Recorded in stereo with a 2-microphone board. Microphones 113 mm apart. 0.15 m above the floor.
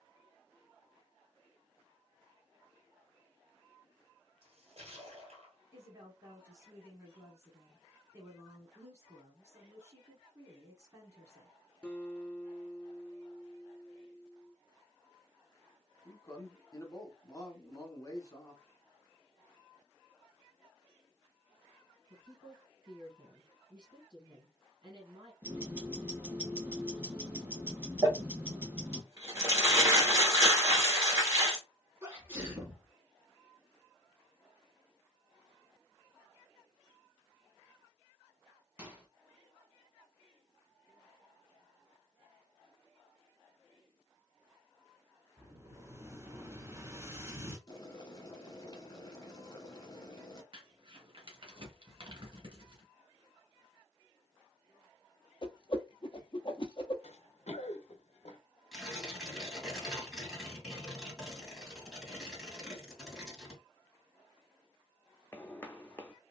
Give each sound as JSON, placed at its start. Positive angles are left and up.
{"t": 4.4, "sound": "a splash", "side_deg": -60, "distance_m": 1.6}
{"t": 5.7, "sound": "a woman speaking", "side_deg": -25, "distance_m": 1.2}
{"t": 11.8, "sound": "a guitar", "side_deg": 10, "distance_m": 0.8}
{"t": 16.1, "sound": "a man speaking", "side_deg": 30, "distance_m": 1.2}
{"t": 22.1, "sound": "a woman speaking", "side_deg": -45, "distance_m": 2.0}
{"t": 25.4, "sound": "ticking", "side_deg": -15, "distance_m": 1.1}
{"t": 28.0, "sound": "crumpling", "side_deg": -25, "distance_m": 1.7}
{"t": 32.0, "sound": "a sneeze", "side_deg": -25, "distance_m": 1.7}
{"t": 38.8, "sound": "a microwave", "side_deg": -15, "distance_m": 1.4}
{"t": 45.4, "sound": "an explosion", "side_deg": -25, "distance_m": 1.0}
{"t": 47.7, "sound": "boiling", "side_deg": 35, "distance_m": 0.9}
{"t": 50.5, "sound": "crumpling", "side_deg": -45, "distance_m": 1.3}
{"t": 55.4, "sound": "a whoosh", "side_deg": 45, "distance_m": 0.6}
{"t": 57.0, "sound": "running footsteps", "side_deg": 80, "distance_m": 0.9}
{"t": 58.7, "sound": "tearing paper", "side_deg": -5, "distance_m": 2.0}
{"t": 65.3, "sound": "footsteps", "side_deg": 15, "distance_m": 0.7}